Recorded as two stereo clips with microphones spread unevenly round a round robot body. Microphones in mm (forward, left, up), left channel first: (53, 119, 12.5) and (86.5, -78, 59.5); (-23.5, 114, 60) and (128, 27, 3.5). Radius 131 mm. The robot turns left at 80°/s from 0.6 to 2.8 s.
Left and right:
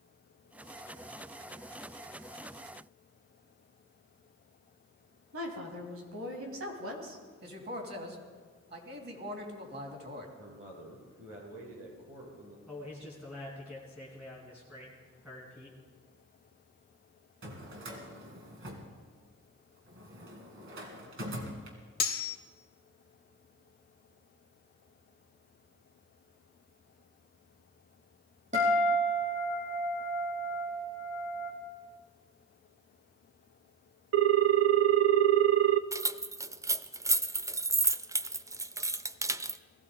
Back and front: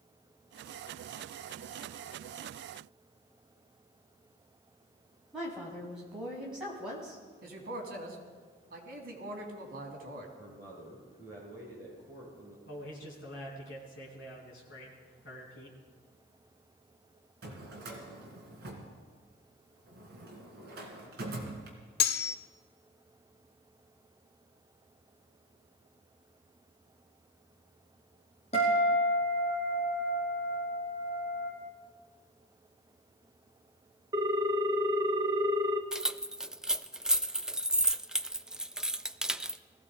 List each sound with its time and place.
5.3 s a woman speaking: 110° right, 3 m
7.4 s a man speaking: 40° right, 3 m
10.4 s a man speaking: 110° right, 6 m
12.7 s a man speaking: 170° right, 3.5 m
17.4 s a drawer: 55° right, 3 m
22.0 s cutlery clinking: 115° left, 0.9 m
28.5 s a guitar: 145° right, 4 m
34.1 s a ringtone: 85° right, 0.6 m
35.9 s keys jangling: 5° left, 0.5 m